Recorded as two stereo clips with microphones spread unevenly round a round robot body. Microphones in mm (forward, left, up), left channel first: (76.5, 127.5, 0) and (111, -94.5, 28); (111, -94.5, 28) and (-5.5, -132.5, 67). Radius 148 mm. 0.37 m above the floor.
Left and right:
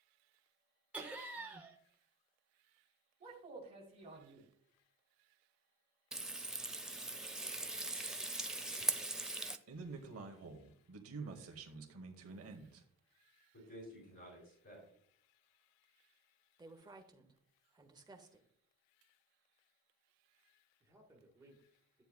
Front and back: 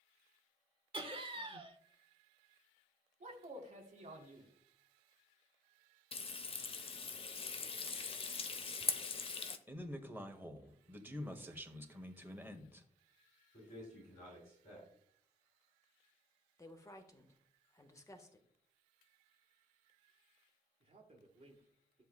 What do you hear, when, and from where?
0.9 s laughter: 175° right, 0.9 m
3.2 s a man speaking: 145° right, 2 m
6.1 s frying: 10° left, 0.7 m
9.7 s a man speaking: 80° right, 1.5 m
13.5 s a man speaking: 70° left, 5.5 m
16.6 s a woman speaking: 10° right, 1.1 m
20.8 s a man speaking: 160° right, 1.6 m